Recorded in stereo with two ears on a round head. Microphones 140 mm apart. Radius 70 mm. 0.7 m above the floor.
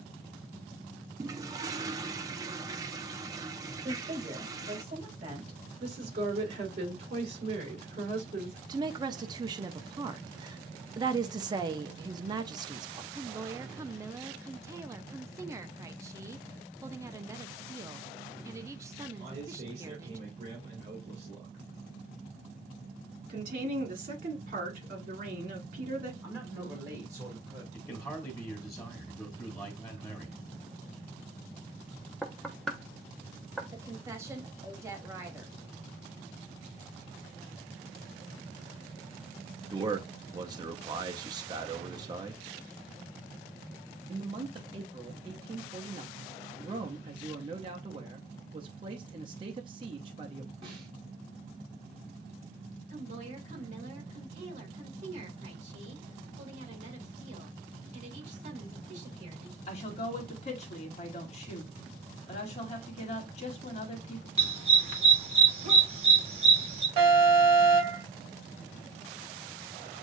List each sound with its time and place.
1.2 s a toilet flushing: 20° right (ahead or behind), 0.6 m
3.8 s a woman speaking: 45° right (ahead or behind), 4 m
5.8 s a woman speaking: 45° right (ahead or behind), 2.5 m
8.7 s a woman speaking: 30° right (ahead or behind), 0.7 m
13.1 s a woman speaking: 20° right (ahead or behind), 0.6 m
19.2 s a man speaking: 45° right (ahead or behind), 2.5 m
23.3 s a woman speaking: 60° right (ahead or behind), 2.0 m
26.2 s a man speaking: 20° right (ahead or behind), 2.5 m
27.7 s a man speaking: 15° left (ahead or behind), 1.7 m
32.2 s knocking: centre (ahead or behind), 0.7 m
33.7 s a woman speaking: 15° right (ahead or behind), 1.1 m
39.7 s a man speaking: 25° right (ahead or behind), 0.7 m
44.1 s a man speaking: 35° right (ahead or behind), 0.7 m
50.6 s a snare drum: 35° right (ahead or behind), 2.5 m
52.9 s a woman speaking: 50° right (ahead or behind), 2 m
59.7 s a woman speaking: 45° left (ahead or behind), 1.7 m
64.4 s a dog barking: 45° right (ahead or behind), 1.9 m
67.0 s an alarm: 45° right (ahead or behind), 3.5 m